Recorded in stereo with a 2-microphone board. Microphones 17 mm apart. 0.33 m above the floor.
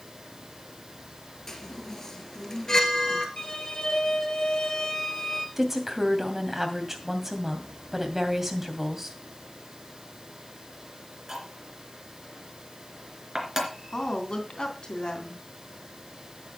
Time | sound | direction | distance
1.5 | a chime | 40° left (ahead or behind) | 1.6 m
3.4 | a violin | 80° left | 3.5 m
5.6 | a woman speaking | 20° right (ahead or behind) | 2.5 m
11.3 | cutlery clinking | 30° right (ahead or behind) | 3 m
13.9 | a woman speaking | 60° left (ahead or behind) | 2.5 m